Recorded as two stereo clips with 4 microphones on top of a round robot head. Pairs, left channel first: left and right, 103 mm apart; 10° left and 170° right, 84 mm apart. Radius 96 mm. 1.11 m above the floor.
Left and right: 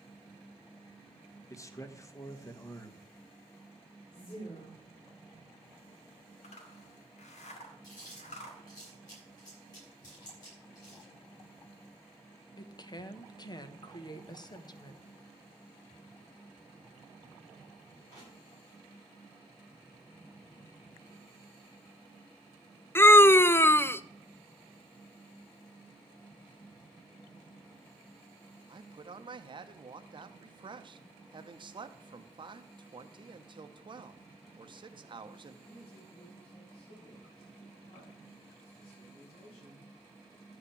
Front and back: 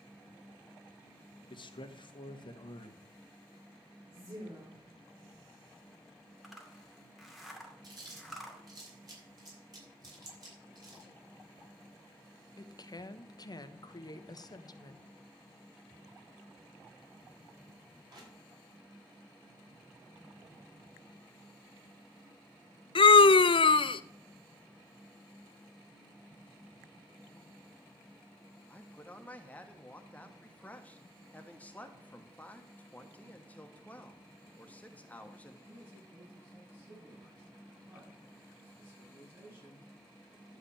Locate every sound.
1.5 s a man speaking: 30° left, 1.4 m
4.1 s a woman speaking: 145° left, 3 m
6.4 s a zipper: 100° left, 2.5 m
7.8 s chewing: 145° left, 7 m
12.6 s a woman speaking: 45° left, 1.2 m
18.1 s crushing: 145° left, 6 m
22.9 s a scream: 20° left, 0.6 m
28.7 s a man speaking: 60° right, 1.2 m
35.6 s a man speaking: 130° left, 8.5 m